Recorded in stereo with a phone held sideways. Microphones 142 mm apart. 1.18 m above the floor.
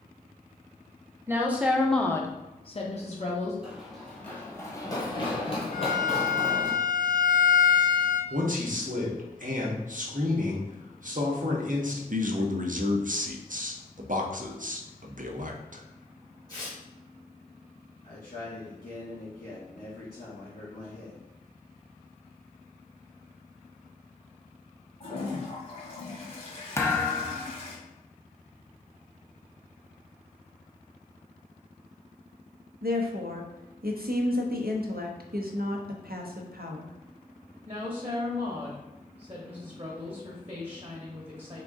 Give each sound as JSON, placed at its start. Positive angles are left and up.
{"t": 1.3, "sound": "a woman speaking", "side_deg": -15, "distance_m": 0.8}
{"t": 3.6, "sound": "running footsteps", "side_deg": -5, "distance_m": 1.4}
{"t": 5.7, "sound": "a violin", "side_deg": 50, "distance_m": 0.9}
{"t": 8.3, "sound": "a man speaking", "side_deg": -60, "distance_m": 0.9}
{"t": 12.1, "sound": "a man speaking", "side_deg": -60, "distance_m": 0.5}
{"t": 16.5, "sound": "tearing paper", "side_deg": 25, "distance_m": 1.5}
{"t": 18.0, "sound": "a man speaking", "side_deg": 90, "distance_m": 1.8}
{"t": 25.0, "sound": "a toilet flushing", "side_deg": 45, "distance_m": 1.3}
{"t": 26.8, "sound": "a thud", "side_deg": 20, "distance_m": 0.5}
{"t": 32.8, "sound": "a woman speaking", "side_deg": -85, "distance_m": 0.6}
{"t": 37.7, "sound": "a woman speaking", "side_deg": -40, "distance_m": 0.9}